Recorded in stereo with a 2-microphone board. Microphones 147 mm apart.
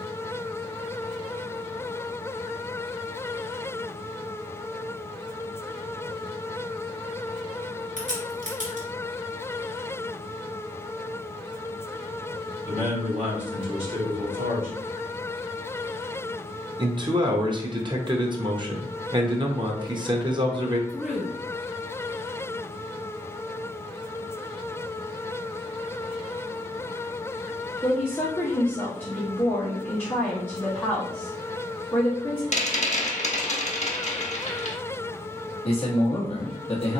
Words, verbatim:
The man relapsed into a state of lethargy. In two hours he detected its motion, and in a month he sent his observation. Rude. Then he suffered himself to be borne in triumph to the palace, where the prince. He said, moreover, that they had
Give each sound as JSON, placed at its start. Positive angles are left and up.
{"t": 8.0, "sound": "a crack", "side_deg": -60, "distance_m": 1.5}
{"t": 12.6, "sound": "a man speaking", "side_deg": -45, "distance_m": 2.0}
{"t": 16.8, "sound": "a man speaking", "side_deg": -30, "distance_m": 0.6}
{"t": 20.9, "sound": "a woman speaking", "side_deg": 0, "distance_m": 0.7}
{"t": 27.8, "sound": "a woman speaking", "side_deg": 15, "distance_m": 1.0}
{"t": 32.5, "sound": "a rattle", "side_deg": 50, "distance_m": 0.7}
{"t": 35.6, "sound": "a man speaking", "side_deg": 40, "distance_m": 1.2}